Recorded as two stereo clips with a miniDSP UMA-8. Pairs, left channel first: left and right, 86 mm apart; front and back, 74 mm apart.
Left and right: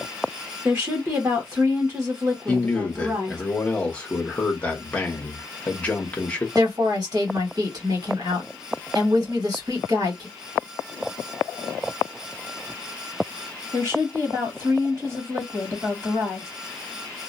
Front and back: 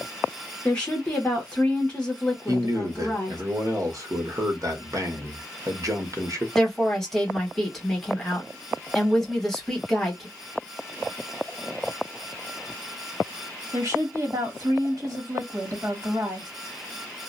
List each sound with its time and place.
0.7 s a woman speaking: 65° right, 1.0 m
2.5 s a man speaking: 160° left, 1.0 m
6.5 s a woman speaking: 85° right, 1.3 m
13.7 s a woman speaking: 140° right, 1.3 m